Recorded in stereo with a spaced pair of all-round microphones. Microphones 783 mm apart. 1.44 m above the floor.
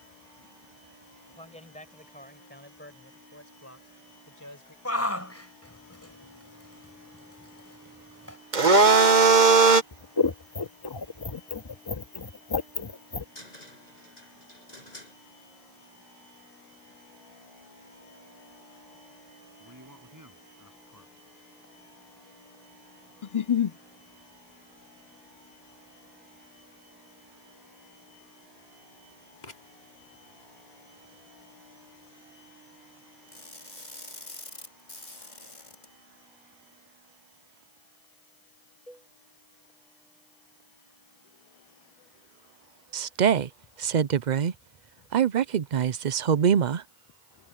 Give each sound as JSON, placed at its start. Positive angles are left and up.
{"t": 1.4, "sound": "a man speaking", "side_deg": 10}
{"t": 4.8, "sound": "a shout", "side_deg": 20}
{"t": 8.5, "sound": "a blender", "side_deg": -80}
{"t": 9.9, "sound": "scissors", "side_deg": 30}
{"t": 13.3, "sound": "a cupboard door", "side_deg": 65}
{"t": 19.6, "sound": "a man speaking", "side_deg": -25}
{"t": 23.2, "sound": "a giggle", "side_deg": 45}
{"t": 29.4, "sound": "writing", "side_deg": 75}
{"t": 33.3, "sound": "crushing", "side_deg": 45}
{"t": 38.9, "sound": "a cowbell", "side_deg": 80}
{"t": 42.9, "sound": "a woman speaking", "side_deg": -75}